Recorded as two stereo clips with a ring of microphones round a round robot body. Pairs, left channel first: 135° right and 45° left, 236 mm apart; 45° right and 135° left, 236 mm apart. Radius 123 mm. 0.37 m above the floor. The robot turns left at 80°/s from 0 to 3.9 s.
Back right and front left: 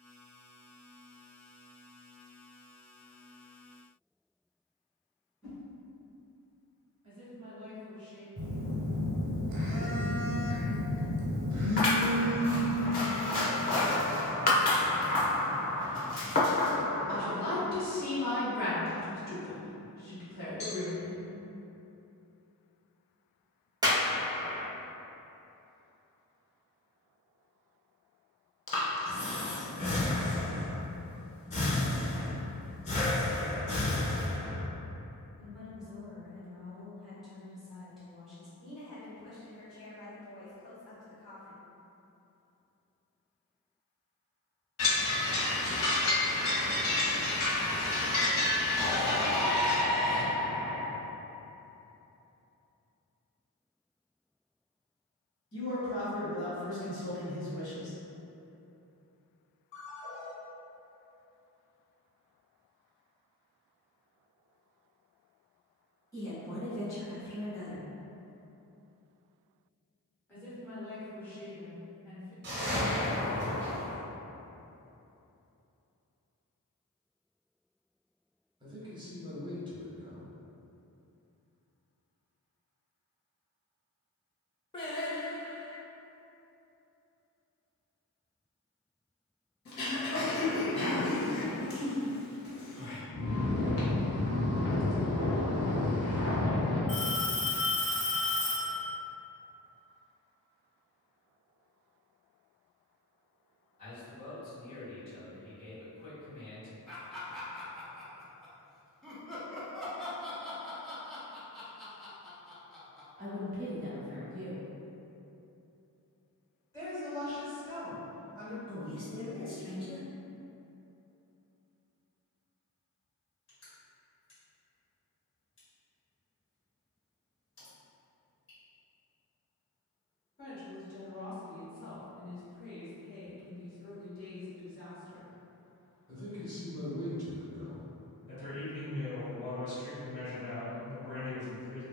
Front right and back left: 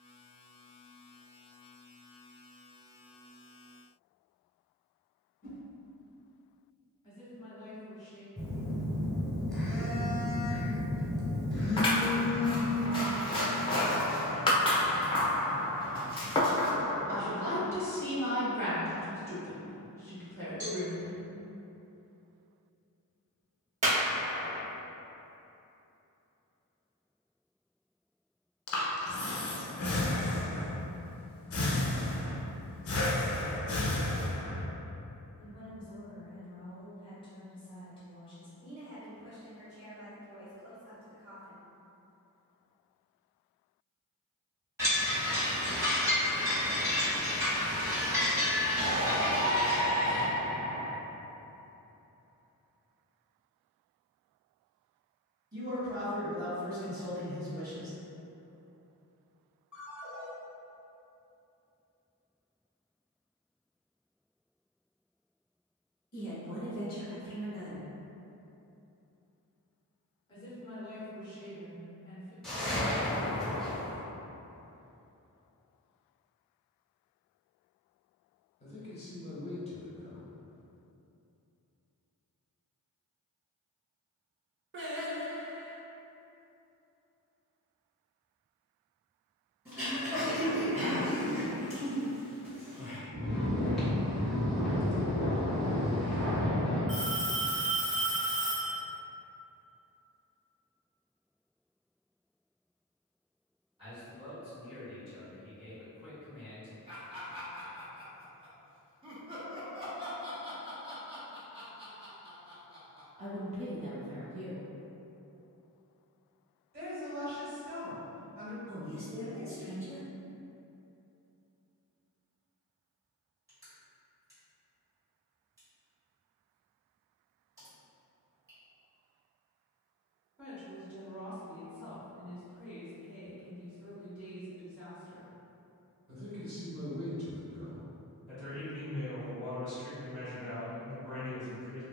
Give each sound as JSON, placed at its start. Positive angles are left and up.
{"t": 5.4, "sound": "a whoosh", "azimuth_deg": -70, "distance_m": 1.5}
{"t": 7.0, "sound": "a woman speaking", "azimuth_deg": 10, "distance_m": 1.2}
{"t": 8.4, "sound": "a phone buzzing", "azimuth_deg": 45, "distance_m": 0.8}
{"t": 11.8, "sound": "scissors", "azimuth_deg": -105, "distance_m": 1.0}
{"t": 17.1, "sound": "a woman speaking", "azimuth_deg": -120, "distance_m": 1.2}
{"t": 20.6, "sound": "a cowbell", "azimuth_deg": 175, "distance_m": 0.9}
{"t": 23.8, "sound": "a clap", "azimuth_deg": 105, "distance_m": 0.7}
{"t": 28.7, "sound": "breathing", "azimuth_deg": -75, "distance_m": 0.7}
{"t": 35.4, "sound": "a woman speaking", "azimuth_deg": -40, "distance_m": 1.1}
{"t": 38.6, "sound": "a woman speaking", "azimuth_deg": -140, "distance_m": 1.6}
{"t": 44.8, "sound": "a chime", "azimuth_deg": -145, "distance_m": 1.4}
{"t": 48.8, "sound": "a shout", "azimuth_deg": 140, "distance_m": 1.0}
{"t": 55.5, "sound": "a man speaking", "azimuth_deg": -155, "distance_m": 1.9}
{"t": 59.7, "sound": "a ringtone", "azimuth_deg": -140, "distance_m": 1.2}
{"t": 66.1, "sound": "a woman speaking", "azimuth_deg": -65, "distance_m": 1.5}
{"t": 70.3, "sound": "a woman speaking", "azimuth_deg": -70, "distance_m": 0.9}
{"t": 72.4, "sound": "a whoosh", "azimuth_deg": 45, "distance_m": 0.9}
{"t": 78.6, "sound": "a man speaking", "azimuth_deg": -10, "distance_m": 0.9}
{"t": 84.7, "sound": "singing", "azimuth_deg": 160, "distance_m": 0.6}
{"t": 89.7, "sound": "throat clearing", "azimuth_deg": -145, "distance_m": 1.8}
{"t": 93.1, "sound": "snoring", "azimuth_deg": -135, "distance_m": 1.0}
{"t": 96.9, "sound": "a phone ringing", "azimuth_deg": -155, "distance_m": 1.4}
{"t": 103.8, "sound": "a man speaking", "azimuth_deg": -170, "distance_m": 2.0}
{"t": 106.9, "sound": "laughter", "azimuth_deg": 140, "distance_m": 0.8}
{"t": 113.2, "sound": "a woman speaking", "azimuth_deg": 85, "distance_m": 1.1}
{"t": 116.7, "sound": "a woman speaking", "azimuth_deg": 155, "distance_m": 1.8}
{"t": 118.7, "sound": "a man speaking", "azimuth_deg": -165, "distance_m": 1.2}
{"t": 123.5, "sound": "crushing", "azimuth_deg": -150, "distance_m": 1.8}
{"t": 130.4, "sound": "a woman speaking", "azimuth_deg": -145, "distance_m": 1.3}
{"t": 136.1, "sound": "a man speaking", "azimuth_deg": 155, "distance_m": 1.9}
{"t": 138.3, "sound": "a man speaking", "azimuth_deg": -130, "distance_m": 1.7}